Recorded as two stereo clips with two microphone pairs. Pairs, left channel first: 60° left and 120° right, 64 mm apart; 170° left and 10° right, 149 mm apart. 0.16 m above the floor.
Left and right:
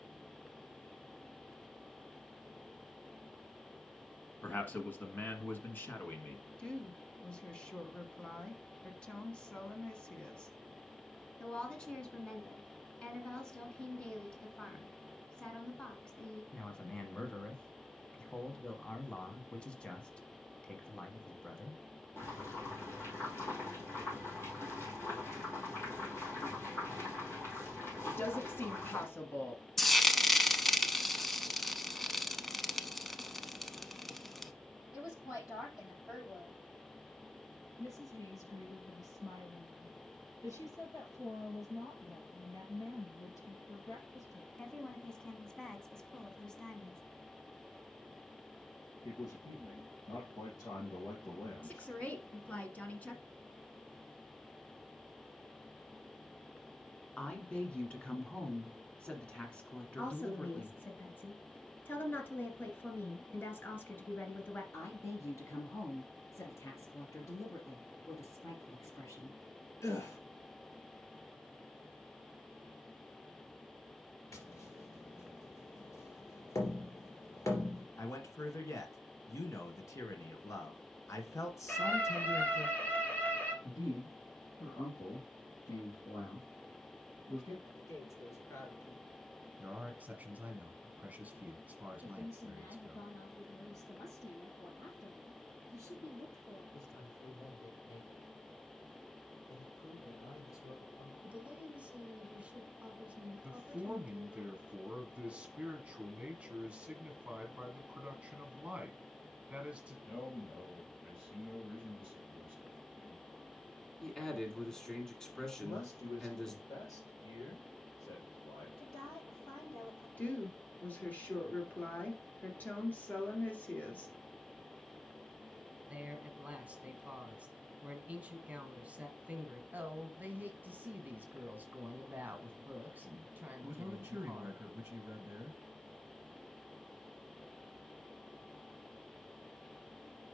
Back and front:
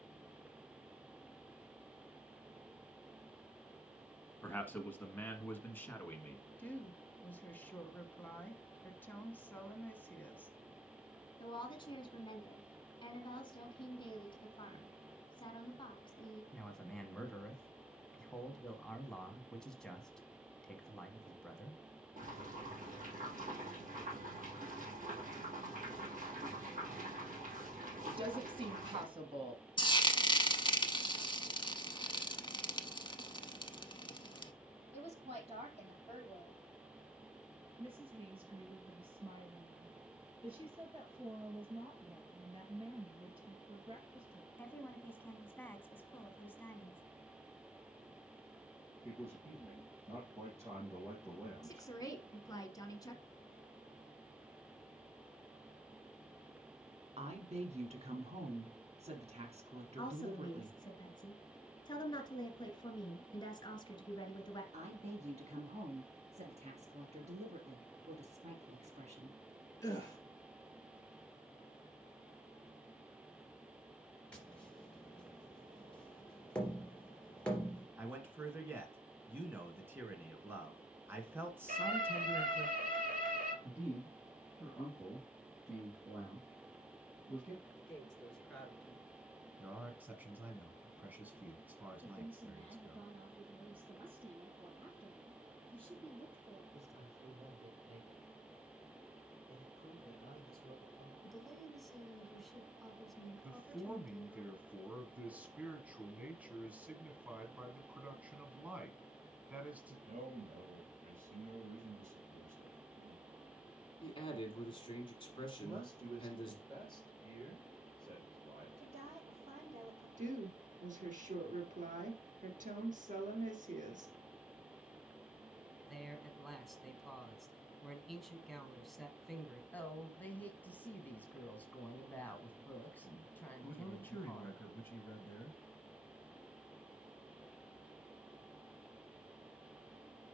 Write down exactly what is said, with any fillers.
Perhaps it was the man who has been shadowing me. Do, was her short reply, her tone sullen as his. Though all the chairs were mended, Annabelle still came daily to the farm, sat on the box, and... Now if a man murdereth, behold will our law, which is just, take the life of his brother? Does it seem possible? It was quite dark in the fir wood. Missus Lees greeted him smilingly, but she said that Flora was not young and that Mammy would take her breakfast with her. Every one of Miss Campbell's bags was full of loose diamonds. It was evening, not quite time to light the lamp. Six or eight, replied Johnny Chuck. I bade you to come home, said the tax collector also deliberately. Also please, said Patsy. Tell them not to lay a plate for me, and ask Oscar to be ready with the weapon. I beg you to come home, said the tax collector deliberately, with a spiteful expression. Ugh. I went further yet. You know the tyranny of love. I felt some tender inclination. Indeed, her uncle, feigned to laugh. Brisket? James goes proudly. There are exceptions, I know, but precious few, as far as my experience goes. If gone off with Lady Celestina before afterward, he should be looked for. This time we won't get naked. Let it prove that none of us know the part. The delay in the sailing of your ship offers me an opportunity. The forming, therefore, of this spiritual nature is signified by the production of light. That is to... No, no, I see no reason to suppose anything. He added with a strange expression. Celeste is and his best, dear, said his wife. To die a fine delicate... Do, was her short reply, her tone sullen as his. There at last they paused, where an ancient gambler sat fingering. Oh, they hate to see these girls going about with books and trying with to hit a maturing record, which he read there.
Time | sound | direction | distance
4.4 | a man speaking | 95° left | 1.3 m
6.6 | a woman speaking | 105° left | 1.1 m
11.4 | a woman speaking | 130° left | 2 m
16.5 | a man speaking | 90° left | 1.0 m
22.2 | boiling | 10° left | 3 m
28.1 | a woman speaking | 20° left | 1.4 m
29.8 | frying | 145° left | 0.6 m
34.9 | a woman speaking | 30° left | 5 m
37.8 | a woman speaking | 40° left | 4 m
44.6 | a woman speaking | 115° left | 1.2 m
49.0 | a man speaking | 60° left | 2.5 m
51.6 | a woman speaking | 115° left | 1.4 m
57.2 | a woman speaking | 5° right | 1.8 m
60.0 | a woman speaking | 110° left | 2 m
64.7 | a woman speaking | 20° left | 3.5 m
69.8 | a gasp | 95° left | 3 m
74.3 | tapping | 85° left | 3 m
78.0 | a man speaking | 60° left | 1.5 m
81.7 | a scream | 5° right | 3 m
83.6 | a man speaking | 70° left | 3 m
87.6 | a man speaking | 85° left | 2.5 m
89.6 | a man speaking | 75° right | 1.4 m
92.0 | a woman speaking | 40° left | 4.5 m
96.7 | a man speaking | 30° left | 5 m
99.5 | a man speaking | 80° left | 3.5 m
101.2 | a woman speaking | 100° right | 1.2 m
103.4 | a man speaking | 75° right | 1.5 m
110.1 | a man speaking | 20° right | 3 m
114.0 | a man speaking | 135° left | 1.5 m
115.5 | a man speaking | 60° left | 4.5 m
118.8 | a woman speaking | 35° left | 5 m
120.2 | a woman speaking | straight ahead | 2.5 m
125.9 | a man speaking | 100° right | 1.1 m
129.7 | a woman speaking | 125° right | 1.3 m
133.6 | a man speaking | 135° right | 1.3 m